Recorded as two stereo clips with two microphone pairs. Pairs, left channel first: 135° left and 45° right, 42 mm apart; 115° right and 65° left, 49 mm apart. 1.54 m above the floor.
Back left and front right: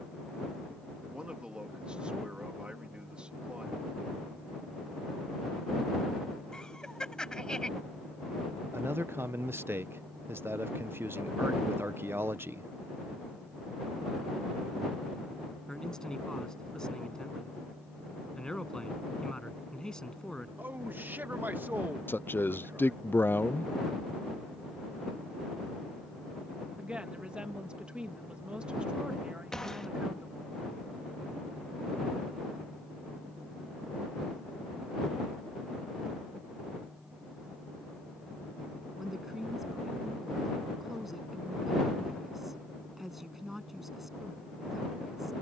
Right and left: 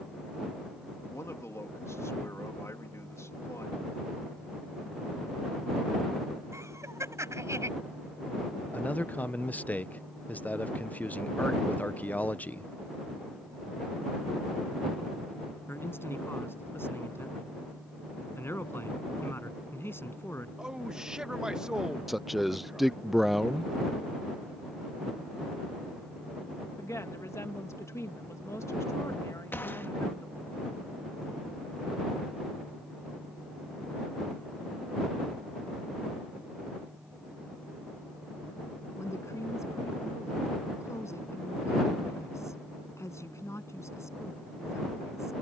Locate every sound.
1.1 s a man speaking: 110° right
6.5 s laughter: 65° left
8.7 s a man speaking: 60° right
15.7 s a man speaking: 150° right
20.6 s a man speaking: 10° right
22.1 s a man speaking: 155° left
26.8 s a woman speaking: 110° right
29.5 s a gunshot: 150° right
39.0 s a woman speaking: 130° right